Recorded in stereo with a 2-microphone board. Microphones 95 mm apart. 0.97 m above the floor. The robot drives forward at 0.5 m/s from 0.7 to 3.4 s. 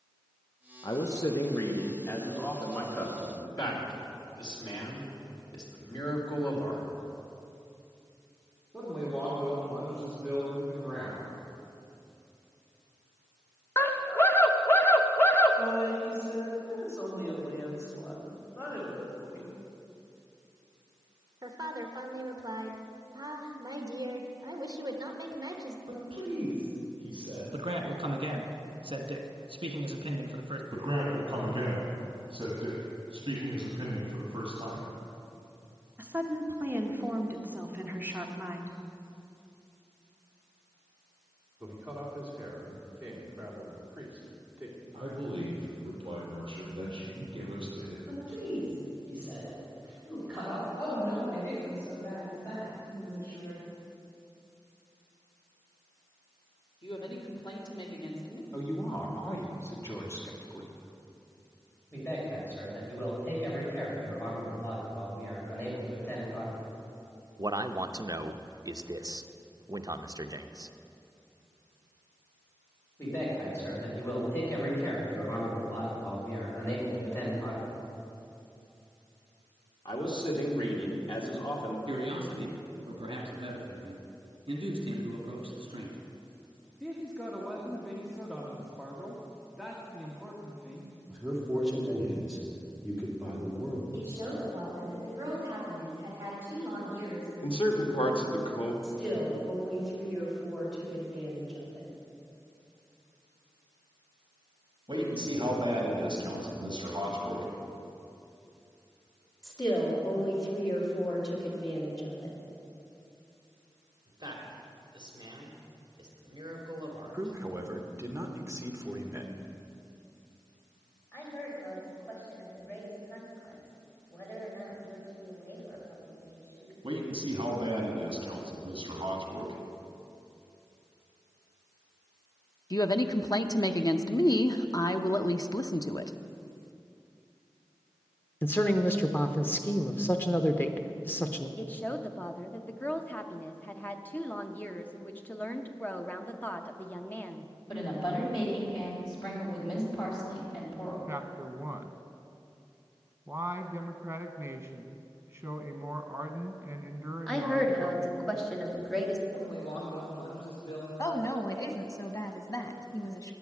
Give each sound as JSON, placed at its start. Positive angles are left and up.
{"t": 0.8, "sound": "a man speaking", "side_deg": 45, "distance_m": 0.6}
{"t": 3.6, "sound": "a man speaking", "side_deg": 45, "distance_m": 2.5}
{"t": 8.7, "sound": "a man speaking", "side_deg": 10, "distance_m": 2.5}
{"t": 13.8, "sound": "a scream", "side_deg": 25, "distance_m": 0.9}
{"t": 15.6, "sound": "a woman speaking", "side_deg": 30, "distance_m": 3.5}
{"t": 21.4, "sound": "a woman speaking", "side_deg": -40, "distance_m": 1.1}
{"t": 25.9, "sound": "a man speaking", "side_deg": -60, "distance_m": 4.5}
{"t": 27.5, "sound": "a man speaking", "side_deg": -70, "distance_m": 1.3}
{"t": 30.7, "sound": "a man speaking", "side_deg": -60, "distance_m": 1.6}
{"t": 36.0, "sound": "a woman speaking", "side_deg": -20, "distance_m": 1.1}
{"t": 41.6, "sound": "a man speaking", "side_deg": -15, "distance_m": 2.5}
{"t": 44.9, "sound": "a man speaking", "side_deg": -70, "distance_m": 4.0}
{"t": 48.1, "sound": "a man speaking", "side_deg": -15, "distance_m": 4.0}
{"t": 50.8, "sound": "a woman speaking", "side_deg": 30, "distance_m": 4.0}
{"t": 56.8, "sound": "a woman speaking", "side_deg": 55, "distance_m": 2.0}
{"t": 58.5, "sound": "a woman speaking", "side_deg": 35, "distance_m": 2.0}
{"t": 61.9, "sound": "a man speaking", "side_deg": 15, "distance_m": 4.5}
{"t": 67.4, "sound": "a man speaking", "side_deg": -40, "distance_m": 0.5}
{"t": 73.0, "sound": "a man speaking", "side_deg": 35, "distance_m": 4.0}
{"t": 79.8, "sound": "a man speaking", "side_deg": 60, "distance_m": 1.9}
{"t": 81.9, "sound": "a man speaking", "side_deg": -70, "distance_m": 1.8}
{"t": 86.8, "sound": "a man speaking", "side_deg": 5, "distance_m": 1.3}
{"t": 91.1, "sound": "a man speaking", "side_deg": -5, "distance_m": 2.5}
{"t": 93.9, "sound": "a woman speaking", "side_deg": -30, "distance_m": 5.0}
{"t": 97.4, "sound": "a man speaking", "side_deg": 75, "distance_m": 1.5}
{"t": 98.8, "sound": "a woman speaking", "side_deg": 0, "distance_m": 4.0}
{"t": 104.9, "sound": "a man speaking", "side_deg": -50, "distance_m": 2.0}
{"t": 109.4, "sound": "a woman speaking", "side_deg": 45, "distance_m": 2.5}
{"t": 114.1, "sound": "a man speaking", "side_deg": -50, "distance_m": 2.0}
{"t": 117.1, "sound": "a man speaking", "side_deg": -30, "distance_m": 1.1}
{"t": 121.1, "sound": "a woman speaking", "side_deg": 25, "distance_m": 3.5}
{"t": 126.8, "sound": "a man speaking", "side_deg": -60, "distance_m": 1.8}
{"t": 132.7, "sound": "a woman speaking", "side_deg": 40, "distance_m": 0.5}
{"t": 138.4, "sound": "a man speaking", "side_deg": 20, "distance_m": 0.6}
{"t": 141.6, "sound": "a woman speaking", "side_deg": 20, "distance_m": 0.7}
{"t": 147.7, "sound": "a woman speaking", "side_deg": 40, "distance_m": 4.0}
{"t": 151.1, "sound": "a man speaking", "side_deg": -25, "distance_m": 0.7}
{"t": 157.3, "sound": "a woman speaking", "side_deg": 5, "distance_m": 1.5}
{"t": 159.3, "sound": "a man speaking", "side_deg": 70, "distance_m": 1.9}
{"t": 161.0, "sound": "a woman speaking", "side_deg": 35, "distance_m": 1.0}